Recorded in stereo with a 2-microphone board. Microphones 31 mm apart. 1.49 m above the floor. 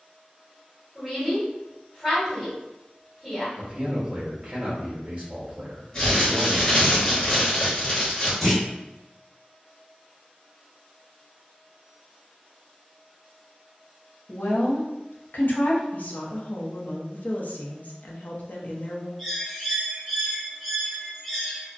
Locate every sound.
0.9 s a woman speaking: 10° left (ahead or behind), 1.3 m
3.6 s a man speaking: 35° right (ahead or behind), 1.1 m
5.9 s crumpling: 25° left (ahead or behind), 1.1 m
8.4 s a clunk: 5° left (ahead or behind), 1.3 m
14.3 s a woman speaking: 80° left, 0.7 m
15.9 s a woman speaking: 60° left (ahead or behind), 0.5 m
19.2 s a bird: centre (ahead or behind), 0.7 m